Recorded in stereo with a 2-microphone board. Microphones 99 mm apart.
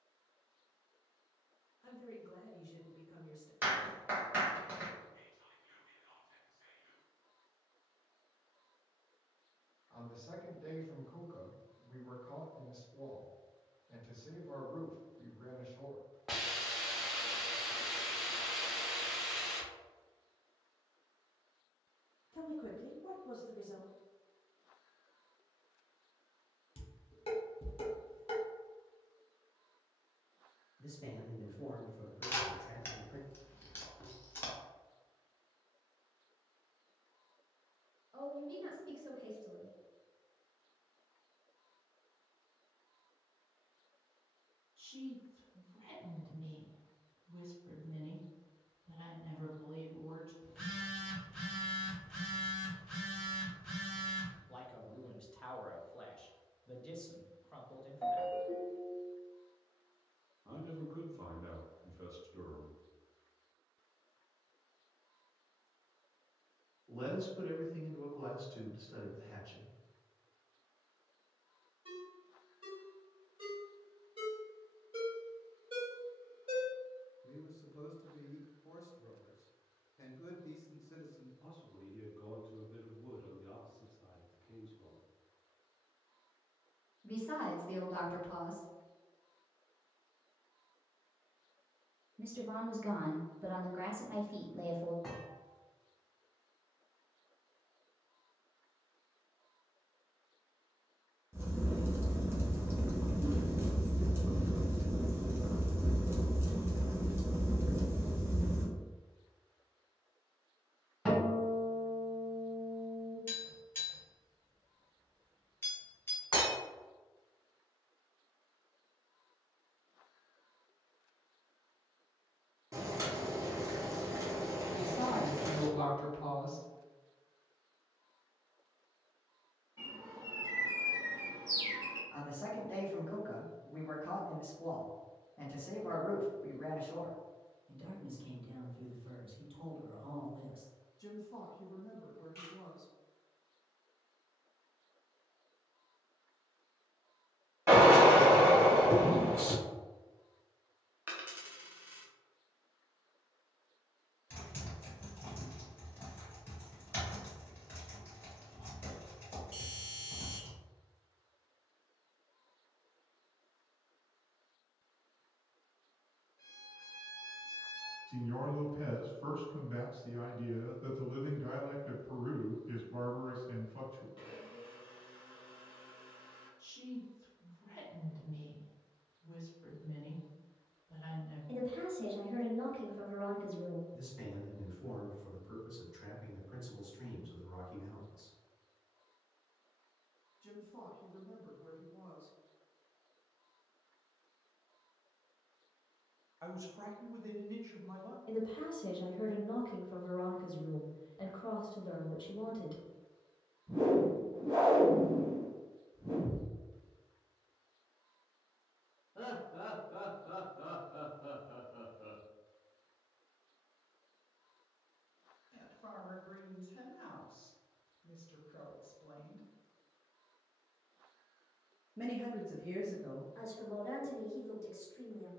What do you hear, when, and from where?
1.8 s a woman speaking: 40° left (ahead or behind), 1.2 m
3.6 s a clap: 20° right (ahead or behind), 1.1 m
5.1 s whispering: 40° right (ahead or behind), 1.1 m
9.9 s a man speaking: 5° left (ahead or behind), 1.3 m
16.3 s a hiss: centre (ahead or behind), 0.6 m
22.3 s a woman speaking: 55° left (ahead or behind), 1.2 m
26.8 s dishes clattering: 75° left (ahead or behind), 0.7 m
30.8 s a man speaking: 30° left (ahead or behind), 1.3 m
32.2 s a camera shutter: 20° left (ahead or behind), 0.6 m
38.1 s a woman speaking: 45° right (ahead or behind), 1.0 m
44.8 s a woman speaking: 75° right (ahead or behind), 1.2 m
50.4 s a phone buzzing: 5° left (ahead or behind), 0.8 m
54.5 s a man speaking: 10° left (ahead or behind), 0.7 m
58.0 s a ringtone: 15° left (ahead or behind), 1.4 m
60.5 s a man speaking: 35° right (ahead or behind), 0.8 m
66.9 s a man speaking: 35° right (ahead or behind), 0.9 m
71.8 s a ringtone: 65° right (ahead or behind), 1.1 m
77.2 s a man speaking: 35° left (ahead or behind), 0.6 m
81.4 s a man speaking: centre (ahead or behind), 1.5 m
87.0 s a woman speaking: 15° left (ahead or behind), 0.9 m
92.2 s a woman speaking: 25° right (ahead or behind), 0.7 m
95.0 s a thud: centre (ahead or behind), 0.8 m
101.3 s a crack: 25° right (ahead or behind), 0.6 m
111.0 s a guitar: 10° left (ahead or behind), 1.7 m
113.3 s tapping: 25° left (ahead or behind), 0.9 m
116.3 s breaking glass: 55° left (ahead or behind), 1.5 m
122.7 s boiling: 30° right (ahead or behind), 0.6 m
124.7 s a woman speaking: 70° left (ahead or behind), 1.1 m
129.8 s a bird: 35° right (ahead or behind), 1.0 m
132.1 s a man speaking: 20° left (ahead or behind), 0.8 m
137.7 s a man speaking: 65° right (ahead or behind), 1.0 m
141.0 s a woman speaking: 35° left (ahead or behind), 0.8 m
142.3 s a camera shutter: 30° left (ahead or behind), 1.5 m
147.7 s a drill: 30° right (ahead or behind), 1.2 m
151.1 s a dropped coin: 20° right (ahead or behind), 0.5 m
154.3 s typing on a keyboard: 20° left (ahead or behind), 1.4 m
159.5 s a doorbell: 20° right (ahead or behind), 1.3 m
166.4 s a violin: 35° left (ahead or behind), 0.6 m
168.1 s a man speaking: 80° right, 1.5 m
174.2 s a blender: 55° left (ahead or behind), 1.7 m
176.6 s a woman speaking: 35° left (ahead or behind), 1.3 m
181.5 s a woman speaking: 70° right (ahead or behind), 0.9 m
183.9 s a man speaking: centre (ahead or behind), 1.7 m
190.4 s a woman speaking: 20° left (ahead or behind), 1.0 m
196.4 s a man speaking: 35° right (ahead or behind), 0.6 m
198.3 s a woman speaking: 55° left (ahead or behind), 0.7 m
203.7 s a whoosh: 40° right (ahead or behind), 1.1 m
209.2 s laughter: 15° left (ahead or behind), 1.0 m
215.5 s a woman speaking: 65° left (ahead or behind), 0.9 m
222.0 s a woman speaking: 20° right (ahead or behind), 0.5 m
223.3 s a woman speaking: 30° left (ahead or behind), 0.8 m